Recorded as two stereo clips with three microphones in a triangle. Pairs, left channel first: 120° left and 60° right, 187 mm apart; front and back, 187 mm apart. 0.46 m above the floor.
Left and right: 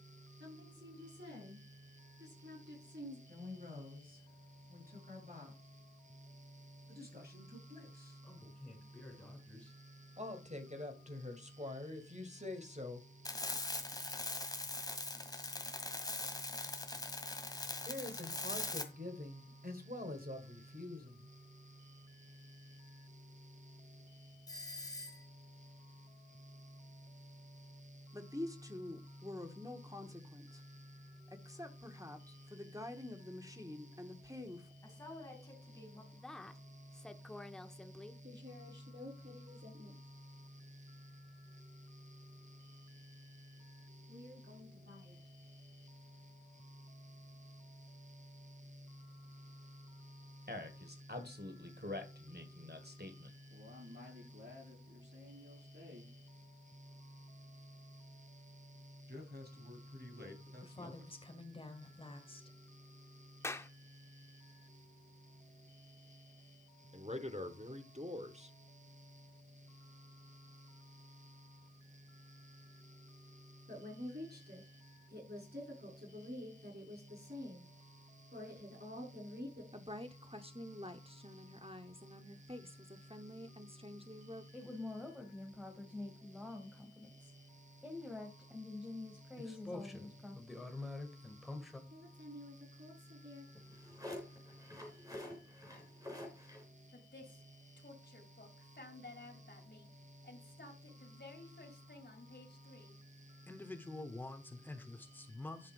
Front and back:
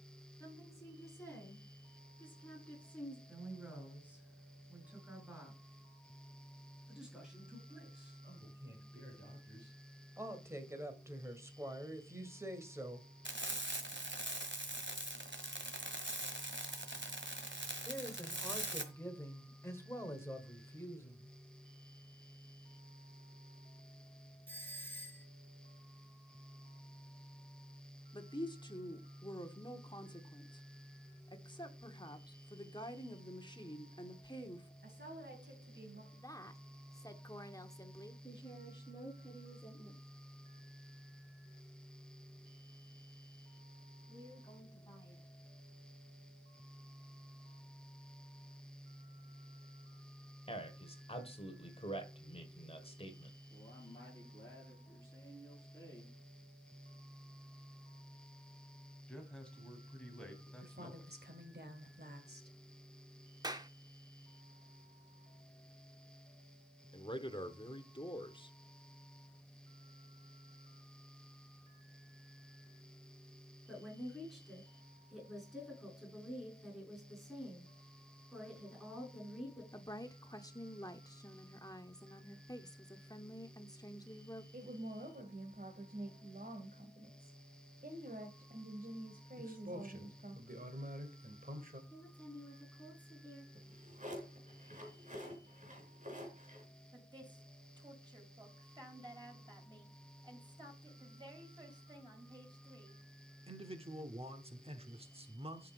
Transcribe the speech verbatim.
Something seemed to say, this captive sings. Then we rose. We took our box. A discussion took place. Uncle can't bear doctors. I'll take it up to her, Squire, if you say so. There is an art of giving as well as of refusal. But these two were of no consequence, except perhaps for the guiding of the machine and the paying for it. I saw what I took to be mo- That, said Coronel simply, to cherish no petty resentment. We're going to buy it. Eric is absolutely correct in making that statement. Well, I'm mighty glad if you're saying you'll stay. Jeff has to work pretty late, but that's Father nothing. was coming down at last. And right at our very doors. But when he reached it, it was difficult to believe that it was the same, for it had all been rebuilt. A bright, questioning light shone in her eyes, and on her face was a friendly and strangely ro- It would moreover be improper to make long compliments. Indirect and ingenious praise Expulsion is always of the automatic and pump shot. He looked at me with a cold, severe... But this torture book found that out about me, and stopped it the very first thing on page three. Individual wants and interests must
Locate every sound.
0.4 s a woman speaking: 75° right, 7.5 m; by 3.2 s 85° right, 6.5 m
3.3 s a woman speaking: 100° right, 5.5 m
6.9 s a man speaking: 95° right, 6 m
8.2 s a man speaking: 160° right, 4.5 m
10.2 s a woman speaking: 105° right, 2 m
13.2 s frying: 170° right, 1.6 m
17.8 s a man speaking: 75° right, 2 m
24.5 s a doorbell: 70° left, 1.9 m
28.1 s a woman speaking: 20° right, 1.3 m
34.8 s a woman speaking: 170° right, 4 m
36.1 s a woman speaking: 35° left, 1.1 m
38.2 s a woman speaking: 85° right, 6.5 m
44.1 s a woman speaking: 70° right, 4 m
50.5 s a man speaking: 55° right, 1.8 m
53.5 s a man speaking: 75° right, 8 m
59.1 s a man speaking: 85° right, 3 m
60.6 s a woman speaking: 175° left, 2 m
63.4 s a clap: 170° left, 0.9 m
66.9 s a man speaking: 45° right, 1.1 m
73.7 s a woman speaking: 90° right, 6 m
79.7 s a woman speaking: 50° right, 0.8 m
84.5 s a woman speaking: 145° right, 2 m
89.4 s a man speaking: 150° right, 2.5 m
91.9 s a woman speaking: 80° right, 6.5 m
93.5 s a drawer: 130° right, 4 m
96.9 s a woman speaking: 115° left, 2.5 m
103.5 s a man speaking: 170° right, 1.2 m